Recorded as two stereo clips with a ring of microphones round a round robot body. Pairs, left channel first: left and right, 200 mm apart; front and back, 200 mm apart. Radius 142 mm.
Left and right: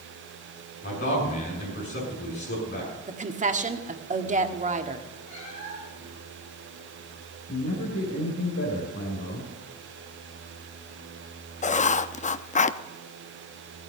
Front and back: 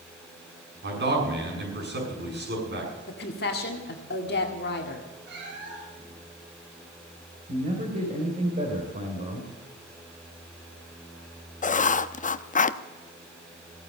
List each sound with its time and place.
0.8 s a man speaking: 150° left, 7 m
3.1 s a woman speaking: 45° right, 1.7 m
5.3 s a cat meowing: 155° left, 7 m
7.5 s a man speaking: 135° left, 4 m
11.6 s writing: 45° left, 0.6 m